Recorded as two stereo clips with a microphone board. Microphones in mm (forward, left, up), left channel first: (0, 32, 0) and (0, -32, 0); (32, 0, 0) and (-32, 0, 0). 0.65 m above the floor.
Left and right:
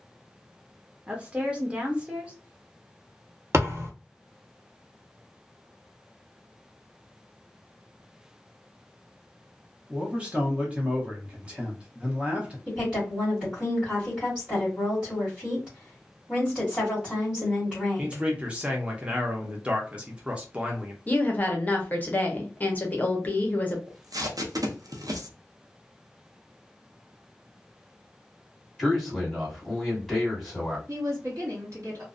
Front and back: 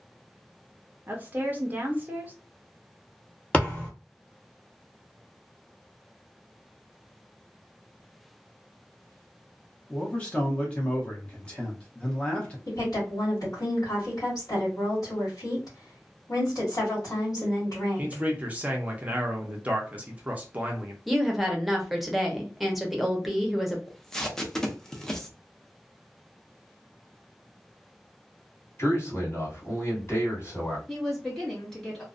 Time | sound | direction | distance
1.1 | a woman speaking | 145° right | 0.7 m
3.5 | a thud | 65° right | 1.0 m
9.9 | a man speaking | 45° right | 0.8 m
12.7 | a woman speaking | 10° right | 1.3 m
18.0 | a man speaking | 145° right | 0.5 m
21.1 | a woman speaking | 90° left | 0.7 m
23.9 | tape being pulled | 80° right | 0.5 m
28.8 | a man speaking | 5° left | 1.7 m
30.9 | a woman speaking | 85° right | 1.7 m